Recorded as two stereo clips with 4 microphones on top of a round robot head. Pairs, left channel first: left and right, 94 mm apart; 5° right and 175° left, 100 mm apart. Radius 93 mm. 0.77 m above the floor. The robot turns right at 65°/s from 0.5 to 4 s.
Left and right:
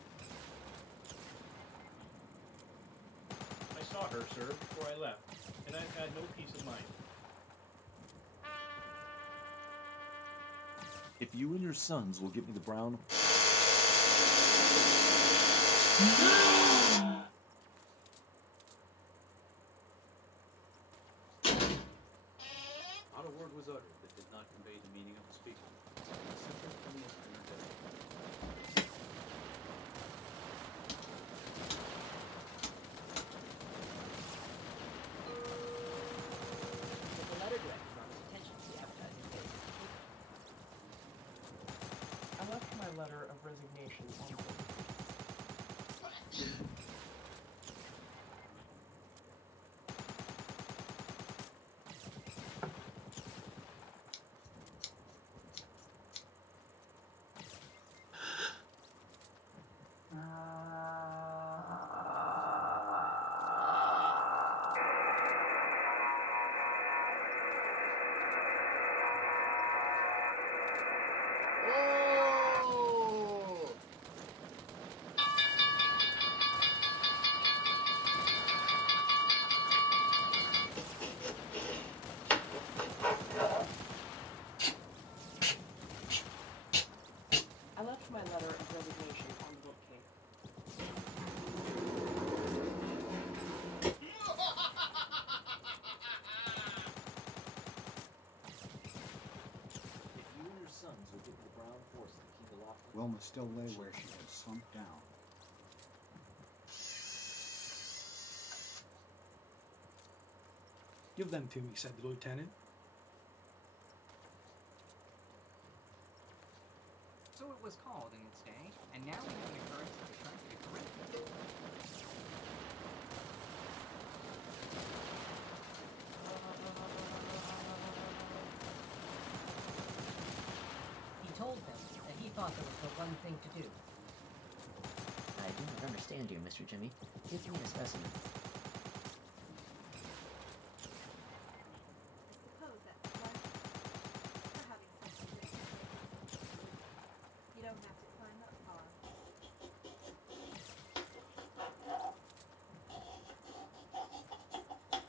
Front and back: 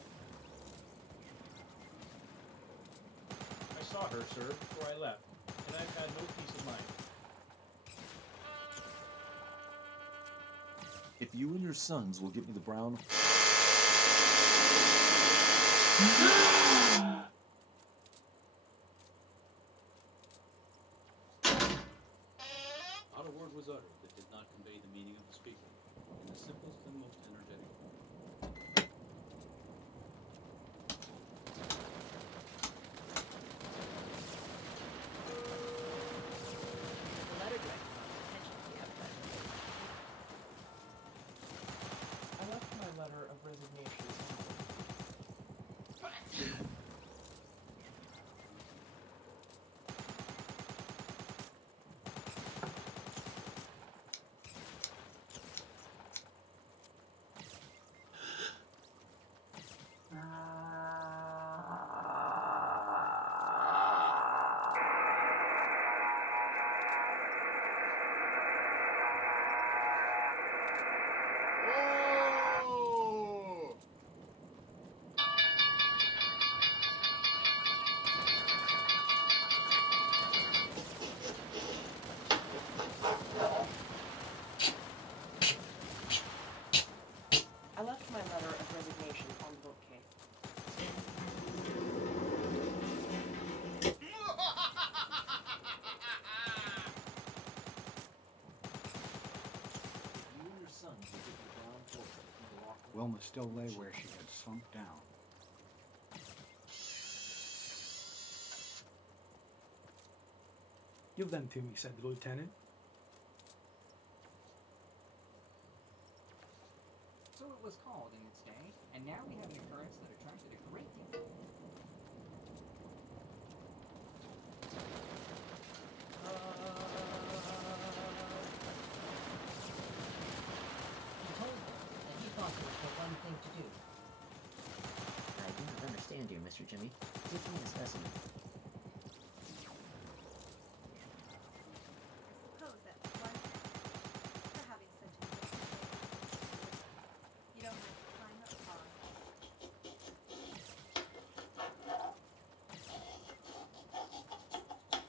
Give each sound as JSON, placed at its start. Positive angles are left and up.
{"t": 3.8, "sound": "a man speaking", "azimuth_deg": 10, "distance_m": 1.0}
{"t": 8.4, "sound": "a trumpet", "azimuth_deg": 165, "distance_m": 1.2}
{"t": 11.2, "sound": "a man speaking", "azimuth_deg": 140, "distance_m": 0.7}
{"t": 13.1, "sound": "a drill", "azimuth_deg": 95, "distance_m": 1.3}
{"t": 16.0, "sound": "a gasp", "azimuth_deg": 100, "distance_m": 1.3}
{"t": 21.4, "sound": "a door slam", "azimuth_deg": 85, "distance_m": 1.6}
{"t": 23.1, "sound": "a man speaking", "azimuth_deg": 145, "distance_m": 1.8}
{"t": 28.4, "sound": "an alarm", "azimuth_deg": 45, "distance_m": 0.6}
{"t": 30.9, "sound": "typing on a keyboard", "azimuth_deg": 55, "distance_m": 1.0}
{"t": 35.3, "sound": "a clink", "azimuth_deg": 60, "distance_m": 1.2}
{"t": 37.2, "sound": "a man speaking", "azimuth_deg": 95, "distance_m": 1.4}
{"t": 42.4, "sound": "a woman speaking", "azimuth_deg": 165, "distance_m": 1.7}
{"t": 46.0, "sound": "a sneeze", "azimuth_deg": 105, "distance_m": 1.0}
{"t": 52.6, "sound": "knocking", "azimuth_deg": -130, "distance_m": 0.6}
{"t": 54.1, "sound": "scissors", "azimuth_deg": 60, "distance_m": 0.5}
{"t": 58.1, "sound": "a gasp", "azimuth_deg": -170, "distance_m": 0.6}
{"t": 60.1, "sound": "frying", "azimuth_deg": 70, "distance_m": 2.0}
{"t": 64.8, "sound": "a buzzer", "azimuth_deg": 105, "distance_m": 2.5}
{"t": 71.6, "sound": "a shout", "azimuth_deg": -105, "distance_m": 0.6}
{"t": 75.2, "sound": "a bell", "azimuth_deg": 130, "distance_m": 2.5}
{"t": 80.8, "sound": "chopping", "azimuth_deg": 160, "distance_m": 1.2}
{"t": 84.6, "sound": "tape being pulled", "azimuth_deg": 35, "distance_m": 1.1}
{"t": 87.8, "sound": "a woman speaking", "azimuth_deg": 90, "distance_m": 2.0}
{"t": 90.8, "sound": "a sliding door", "azimuth_deg": -15, "distance_m": 0.5}
{"t": 94.0, "sound": "laughter", "azimuth_deg": 95, "distance_m": 1.9}
{"t": 100.2, "sound": "a man speaking", "azimuth_deg": 125, "distance_m": 2.0}
{"t": 102.9, "sound": "a man speaking", "azimuth_deg": 65, "distance_m": 0.9}
{"t": 106.7, "sound": "a camera shutter", "azimuth_deg": 140, "distance_m": 1.6}
{"t": 111.2, "sound": "a man speaking", "azimuth_deg": 15, "distance_m": 0.8}
{"t": 117.4, "sound": "a man speaking", "azimuth_deg": 175, "distance_m": 1.5}
{"t": 121.1, "sound": "a cowbell", "azimuth_deg": 65, "distance_m": 2.0}
{"t": 126.2, "sound": "singing", "azimuth_deg": 80, "distance_m": 1.3}
{"t": 131.2, "sound": "a man speaking", "azimuth_deg": 160, "distance_m": 1.8}
{"t": 135.4, "sound": "a man speaking", "azimuth_deg": -140, "distance_m": 0.8}
{"t": 142.3, "sound": "a woman speaking", "azimuth_deg": 80, "distance_m": 1.8}
{"t": 149.0, "sound": "chopping", "azimuth_deg": 30, "distance_m": 0.6}